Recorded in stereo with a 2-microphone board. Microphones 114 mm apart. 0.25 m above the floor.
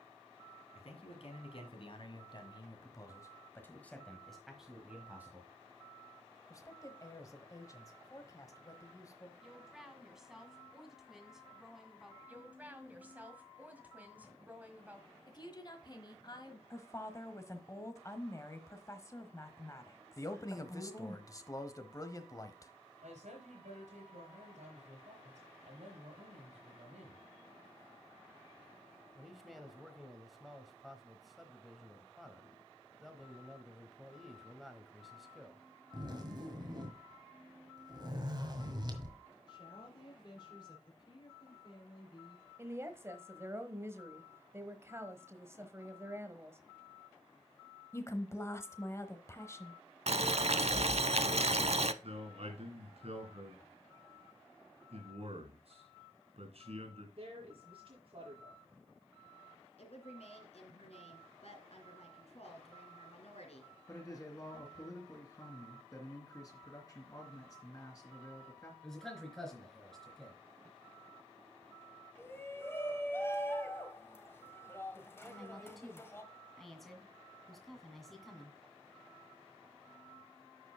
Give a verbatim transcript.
I thank you again and again for the honor you have done me and your proposals, but to accept them is absolutely impossible. Respected heirs of agents, forecast what the useful... You'll drown yourself or the twins rowing about... You'll drown yourself or the twins rowing about... If you do not pay me, I... Her father was an old, unmarried professor of mathematics. The opening of this door disclosed a brilliant light. I said you'd better take your hands out of your pockets, and then your earnings will come in. When each man is working in the smallest possible subdivision of the product, doubling the number of employees will not increase his skill. Shall the adventures of the Peterkin family be... In the excess of their own misery, they were callous to the suffering of their animals. You can blast my other passion. No, I didn't tell her in words, but she understood. There is Mister Clutterbuck. It would remain in her name, but under my control during her minority. But it is a law of political economy that an increase of production augments the mass of available capital. It was a country cousin that Harris took in. My mother too, I answered, whose coffin I see coming.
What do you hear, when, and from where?
0.8 s a man speaking: 55° left (ahead or behind), 2.5 m; by 5.5 s 20° right (ahead or behind), 1.8 m
6.5 s a woman speaking: 30° left (ahead or behind), 1.3 m
9.4 s a woman speaking: 5° right (ahead or behind), 1.8 m
12.3 s a woman speaking: 15° right (ahead or behind), 1.6 m
15.3 s a woman speaking: 35° left (ahead or behind), 1.4 m
16.7 s a woman speaking: 25° left (ahead or behind), 1.2 m
20.2 s a man speaking: 30° left (ahead or behind), 1.0 m
23.0 s a woman speaking: 75° right (ahead or behind), 6 m
29.1 s a man speaking: centre (ahead or behind), 1.3 m
35.9 s a zipper: 40° right (ahead or behind), 1.7 m
39.5 s a woman speaking: 35° left (ahead or behind), 3.5 m
42.6 s a woman speaking: 20° right (ahead or behind), 1.1 m
47.9 s a woman speaking: 25° left (ahead or behind), 1.0 m
50.1 s boiling: 60° right (ahead or behind), 0.5 m
52.0 s a man speaking: 60° right (ahead or behind), 3.5 m
57.2 s a woman speaking: 50° right (ahead or behind), 5.5 m
59.8 s a woman speaking: 60° left (ahead or behind), 2.5 m
63.9 s a man speaking: 30° left (ahead or behind), 2.5 m
68.8 s a man speaking: 5° left (ahead or behind), 3 m
72.2 s a shout: 20° left (ahead or behind), 1.4 m
75.2 s a woman speaking: centre (ahead or behind), 2 m